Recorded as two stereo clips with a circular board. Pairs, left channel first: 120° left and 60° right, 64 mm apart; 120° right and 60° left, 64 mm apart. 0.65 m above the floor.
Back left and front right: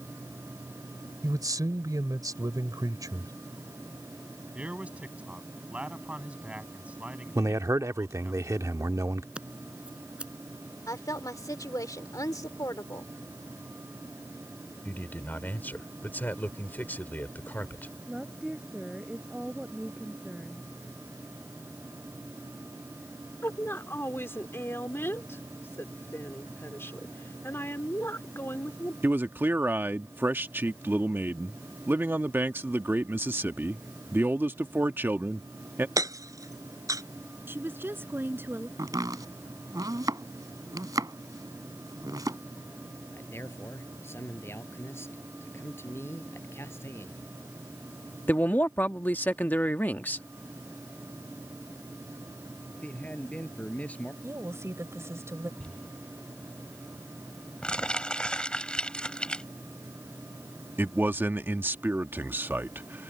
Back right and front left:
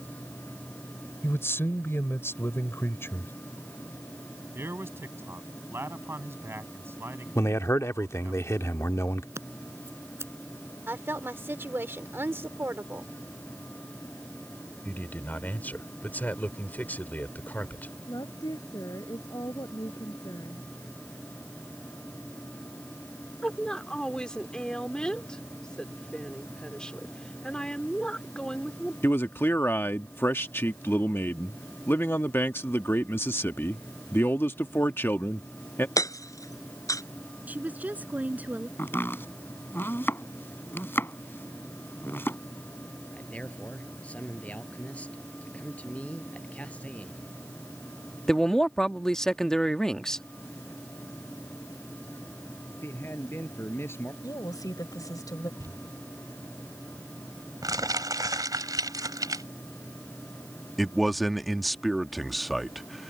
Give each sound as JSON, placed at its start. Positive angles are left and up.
{"t": 1.2, "sound": "a man speaking", "azimuth_deg": -70}
{"t": 4.5, "sound": "a man speaking", "azimuth_deg": 10}
{"t": 7.3, "sound": "a man speaking", "azimuth_deg": -85}
{"t": 9.3, "sound": "scissors", "azimuth_deg": 15}
{"t": 10.9, "sound": "a woman speaking", "azimuth_deg": 110}
{"t": 14.8, "sound": "a man speaking", "azimuth_deg": 180}
{"t": 18.1, "sound": "a woman speaking", "azimuth_deg": -135}
{"t": 23.4, "sound": "a woman speaking", "azimuth_deg": 165}
{"t": 29.0, "sound": "a man speaking", "azimuth_deg": -90}
{"t": 36.0, "sound": "hammering", "azimuth_deg": -90}
{"t": 37.5, "sound": "a woman speaking", "azimuth_deg": -5}
{"t": 38.8, "sound": "chopping", "azimuth_deg": -65}
{"t": 43.1, "sound": "a man speaking", "azimuth_deg": 170}
{"t": 48.3, "sound": "a man speaking", "azimuth_deg": 165}
{"t": 52.7, "sound": "a man speaking", "azimuth_deg": -170}
{"t": 54.2, "sound": "a woman speaking", "azimuth_deg": -105}
{"t": 55.6, "sound": "crumpling", "azimuth_deg": 45}
{"t": 60.8, "sound": "a man speaking", "azimuth_deg": -30}